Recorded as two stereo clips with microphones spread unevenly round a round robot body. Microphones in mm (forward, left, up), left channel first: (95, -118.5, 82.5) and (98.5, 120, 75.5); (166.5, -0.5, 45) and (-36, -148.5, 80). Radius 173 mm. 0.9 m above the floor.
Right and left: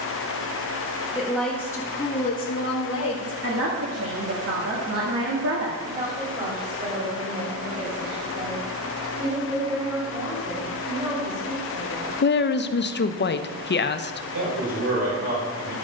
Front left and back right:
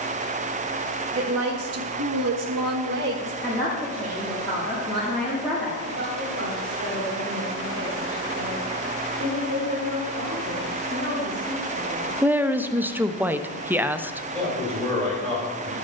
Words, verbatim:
It likes to cool its long legs. I love the cane with Thomas, like my umbrella. Stop the phone, stay away from the computer. Even if they're not wanted, you know the secret. Where is Mister White? He asked. That was where I caught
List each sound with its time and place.
1.1 s a woman speaking: 175° left, 1.6 m; by 3.3 s 105° right, 1.4 m
3.4 s a man speaking: 120° left, 1.5 m
5.8 s a woman speaking: 160° left, 2.5 m
12.2 s a woman speaking: 55° right, 0.7 m
14.3 s a man speaking: 120° left, 4.5 m